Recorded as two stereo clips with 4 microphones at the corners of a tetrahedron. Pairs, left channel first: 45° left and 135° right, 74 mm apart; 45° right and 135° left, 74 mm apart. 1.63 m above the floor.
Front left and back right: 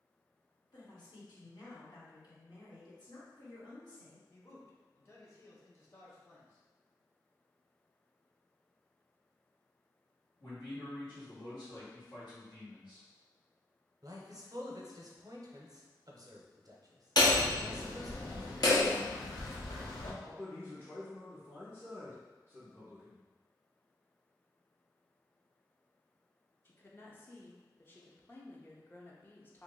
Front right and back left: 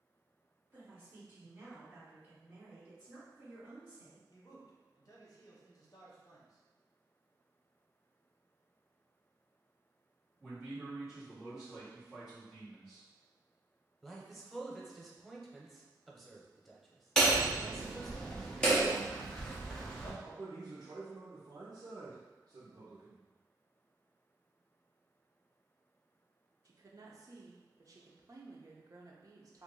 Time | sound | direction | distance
0.7 | a woman speaking | 70° left | 1.5 m
4.3 | a man speaking | 5° right | 1.1 m
10.4 | a man speaking | 50° left | 1.9 m
14.0 | a man speaking | 135° right | 0.6 m
17.2 | hammering | 35° left | 0.8 m
20.2 | a man speaking | 100° left | 0.8 m
26.6 | a woman speaking | 105° left | 0.7 m